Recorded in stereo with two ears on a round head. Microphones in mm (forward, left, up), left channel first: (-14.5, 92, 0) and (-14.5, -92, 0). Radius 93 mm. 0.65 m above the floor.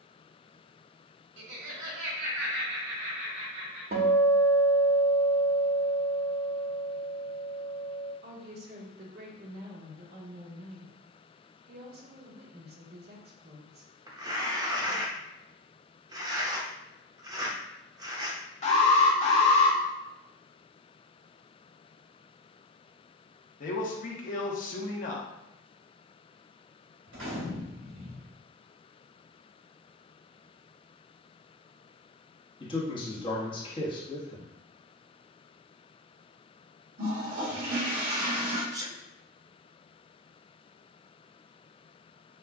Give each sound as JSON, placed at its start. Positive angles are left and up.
{"t": 1.4, "sound": "laughter", "side_deg": -70, "distance_m": 1.8}
{"t": 3.9, "sound": "a guitar", "side_deg": -55, "distance_m": 1.0}
{"t": 8.2, "sound": "a woman speaking", "side_deg": -55, "distance_m": 1.4}
{"t": 14.1, "sound": "tearing paper", "side_deg": -20, "distance_m": 0.5}
{"t": 18.6, "sound": "an alarm", "side_deg": 35, "distance_m": 1.2}
{"t": 23.6, "sound": "a man speaking", "side_deg": 45, "distance_m": 0.8}
{"t": 27.1, "sound": "a gunshot", "side_deg": -75, "distance_m": 1.7}
{"t": 32.6, "sound": "a man speaking", "side_deg": 25, "distance_m": 1.1}
{"t": 37.0, "sound": "a toilet flushing", "side_deg": -50, "distance_m": 1.6}
{"t": 38.7, "sound": "a sneeze", "side_deg": -20, "distance_m": 0.6}